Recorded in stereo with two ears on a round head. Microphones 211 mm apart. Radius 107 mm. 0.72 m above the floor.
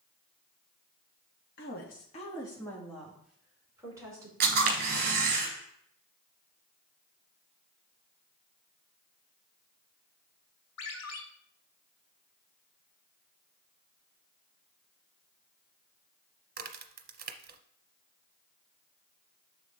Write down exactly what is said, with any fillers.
Alice, Alice, my love, protested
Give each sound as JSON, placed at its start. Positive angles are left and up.
{"t": 1.6, "sound": "a woman speaking", "side_deg": 45, "distance_m": 1.4}
{"t": 4.4, "sound": "a camera shutter", "side_deg": -40, "distance_m": 1.8}
{"t": 10.8, "sound": "a ringtone", "side_deg": 75, "distance_m": 1.5}
{"t": 16.6, "sound": "a crack", "side_deg": -40, "distance_m": 0.7}